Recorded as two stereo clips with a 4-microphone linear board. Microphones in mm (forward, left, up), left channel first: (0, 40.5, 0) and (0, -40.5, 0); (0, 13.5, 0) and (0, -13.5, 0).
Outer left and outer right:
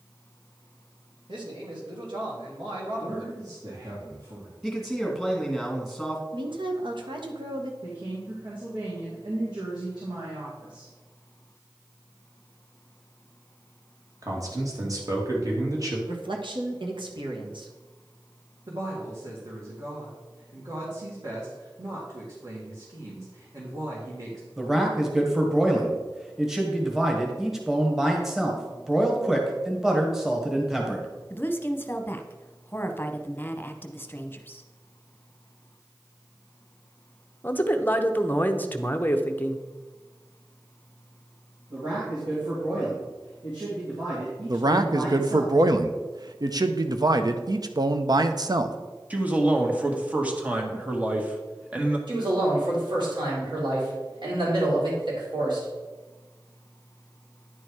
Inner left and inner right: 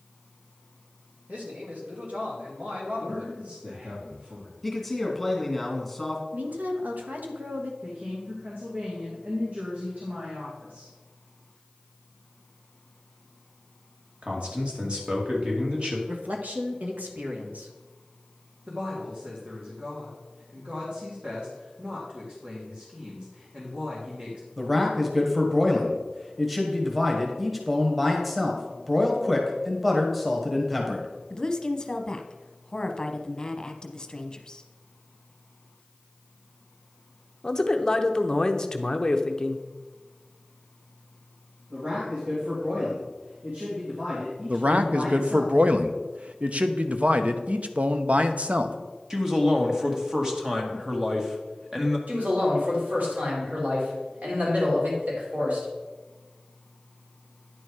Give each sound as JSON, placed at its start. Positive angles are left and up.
{"t": 1.3, "sound": "a man speaking", "side_deg": -85, "distance_m": 3.0}
{"t": 3.0, "sound": "a man speaking", "side_deg": -60, "distance_m": 3.0}
{"t": 4.6, "sound": "a man speaking", "side_deg": 0, "distance_m": 1.9}
{"t": 6.3, "sound": "a woman speaking", "side_deg": -80, "distance_m": 1.4}
{"t": 7.8, "sound": "a woman speaking", "side_deg": -80, "distance_m": 2.0}
{"t": 14.2, "sound": "a man speaking", "side_deg": -45, "distance_m": 2.0}
{"t": 16.1, "sound": "a man speaking", "side_deg": -80, "distance_m": 1.6}
{"t": 18.7, "sound": "a woman speaking", "side_deg": -55, "distance_m": 2.0}
{"t": 24.6, "sound": "a man speaking", "side_deg": -5, "distance_m": 1.5}
{"t": 31.3, "sound": "a woman speaking", "side_deg": 25, "distance_m": 0.9}
{"t": 37.4, "sound": "a man speaking", "side_deg": 20, "distance_m": 0.7}
{"t": 41.7, "sound": "a man speaking", "side_deg": -70, "distance_m": 2.5}
{"t": 44.5, "sound": "a man speaking", "side_deg": -55, "distance_m": 0.7}
{"t": 49.1, "sound": "a man speaking", "side_deg": -20, "distance_m": 1.4}
{"t": 52.1, "sound": "a man speaking", "side_deg": -75, "distance_m": 3.5}